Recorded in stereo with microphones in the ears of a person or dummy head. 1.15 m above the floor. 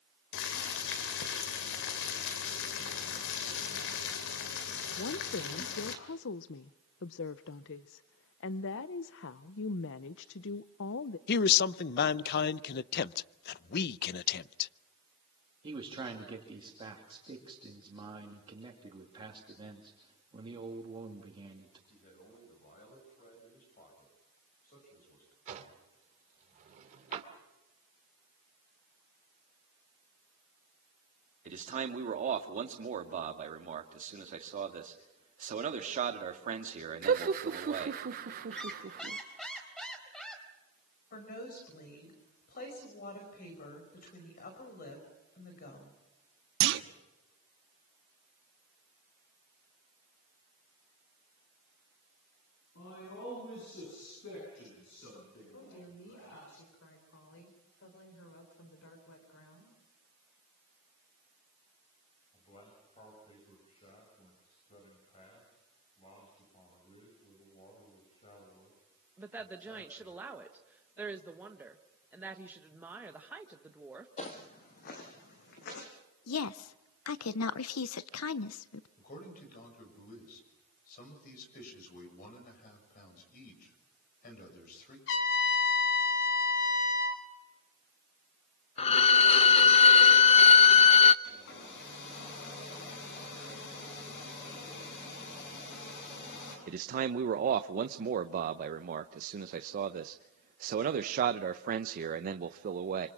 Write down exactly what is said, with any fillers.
One thing still puzzles me, observed Dantes, and that is how you manage to do all that... Here is something mankind can attempt, that we can attempt. He was trying to get these facts fixed in his mind and connected with past events when the old woman began to... That old violet thread in his pocket, such as was the... It is time we were off once more, Bob, I remarked as soon as I saw this. So another shot at our friends here, and then we'll pull away. For nosebleed, place a wad of paper between the upper lip and the gum. I always suspected something. Oh, dear me, she cried Polly, cuddling her up from the dark, wet ground. A black tar paper shack and spreading path lodged upon a ridge where the water was shallow. But that the giant should allow it, there is the wonder, and that he should admire the height of the dwarf. Yes, I could not refuse such kindness. According to Doctor Buis, some of these fishes weigh one and a half pounds each, and others three. It is time we were off once more, Bob, I remarked as soon as I saw this. So another shot at our friends here, and then we'll fill away.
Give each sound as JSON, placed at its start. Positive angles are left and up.
{"t": 0.3, "sound": "boiling", "side_deg": 70, "distance_m": 2.5}
{"t": 5.0, "sound": "a woman speaking", "side_deg": 65, "distance_m": 0.6}
{"t": 11.3, "sound": "a man speaking", "side_deg": 55, "distance_m": 0.6}
{"t": 15.6, "sound": "a man speaking", "side_deg": -25, "distance_m": 2.5}
{"t": 21.9, "sound": "a man speaking", "side_deg": 45, "distance_m": 6.5}
{"t": 25.5, "sound": "a drawer", "side_deg": -45, "distance_m": 2.0}
{"t": 31.4, "sound": "a man speaking", "side_deg": -40, "distance_m": 1.8}
{"t": 37.0, "sound": "laughter", "side_deg": -45, "distance_m": 1.2}
{"t": 38.5, "sound": "a squeak", "side_deg": 0, "distance_m": 4.0}
{"t": 41.1, "sound": "a woman speaking", "side_deg": 45, "distance_m": 5.0}
{"t": 46.6, "sound": "a clunk", "side_deg": -70, "distance_m": 1.2}
{"t": 52.8, "sound": "a man speaking", "side_deg": 60, "distance_m": 10.0}
{"t": 55.5, "sound": "a woman speaking", "side_deg": 70, "distance_m": 4.5}
{"t": 62.3, "sound": "a man speaking", "side_deg": 35, "distance_m": 7.0}
{"t": 69.2, "sound": "a woman speaking", "side_deg": -10, "distance_m": 1.2}
{"t": 74.2, "sound": "footsteps", "side_deg": 35, "distance_m": 2.0}
{"t": 76.3, "sound": "a woman speaking", "side_deg": 80, "distance_m": 0.6}
{"t": 79.0, "sound": "a man speaking", "side_deg": 45, "distance_m": 7.0}
{"t": 85.1, "sound": "a trumpet", "side_deg": 70, "distance_m": 4.0}
{"t": 88.8, "sound": "a violin", "side_deg": 30, "distance_m": 0.5}
{"t": 91.2, "sound": "a hair dryer", "side_deg": 60, "distance_m": 9.0}
{"t": 96.7, "sound": "a man speaking", "side_deg": -45, "distance_m": 0.7}